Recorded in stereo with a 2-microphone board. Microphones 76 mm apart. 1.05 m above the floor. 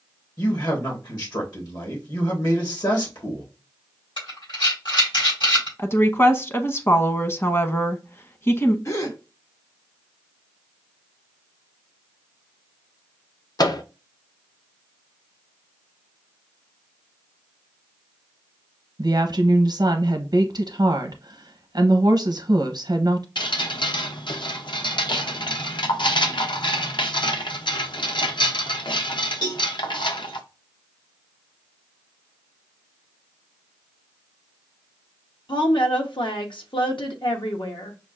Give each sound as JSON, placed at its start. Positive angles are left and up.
{"t": 0.4, "sound": "a man speaking", "side_deg": 55, "distance_m": 1.4}
{"t": 4.2, "sound": "breathing", "side_deg": 85, "distance_m": 3.0}
{"t": 5.8, "sound": "a woman speaking", "side_deg": 30, "distance_m": 0.8}
{"t": 8.8, "sound": "a gasp", "side_deg": 45, "distance_m": 1.2}
{"t": 13.6, "sound": "a microwave", "side_deg": 50, "distance_m": 0.5}
{"t": 19.0, "sound": "a woman speaking", "side_deg": -60, "distance_m": 0.9}
{"t": 23.4, "sound": "dripping", "side_deg": 75, "distance_m": 0.7}
{"t": 29.4, "sound": "a cowbell", "side_deg": 80, "distance_m": 2.5}
{"t": 35.5, "sound": "a woman speaking", "side_deg": 85, "distance_m": 1.0}